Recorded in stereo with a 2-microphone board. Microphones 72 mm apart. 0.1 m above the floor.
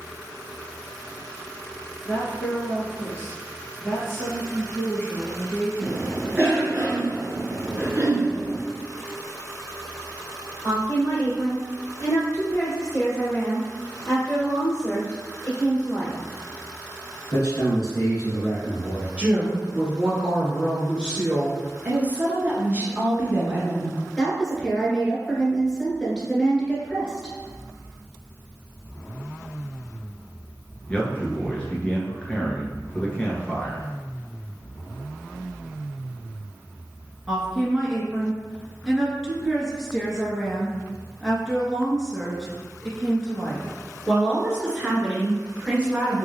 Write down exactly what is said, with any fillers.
That girl like this, that seventeen years old engagement. Off came my apron, and up the pair of stairs I ran. After a long search, it came to life. Touched down the stage with a racking boy. Jim, with one arm around the steel. And it settled that we should all be them, I don't know. That was a pair I made up for him and sent them to the man to get pressed. The other two boys began preparing for the campfire. Off came my apron, and up two pairs of stairs I ran. After a long search, it came to life. While all this was happening, Prince Radamor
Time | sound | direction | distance
2.0 | a woman speaking | 35° left (ahead or behind) | 1.8 m
5.8 | a cough | 15° right (ahead or behind) | 1.1 m
10.6 | a woman speaking | 30° left (ahead or behind) | 1.9 m
17.3 | a man speaking | 40° left (ahead or behind) | 1.8 m
19.2 | a woman speaking | 10° right (ahead or behind) | 1.1 m
21.9 | a woman speaking | 20° right (ahead or behind) | 1.1 m
24.2 | a woman speaking | 10° left (ahead or behind) | 1.5 m
30.9 | a man speaking | 15° left (ahead or behind) | 1.1 m
37.3 | a woman speaking | centre (ahead or behind) | 1.2 m
44.1 | a woman speaking | 15° right (ahead or behind) | 1.2 m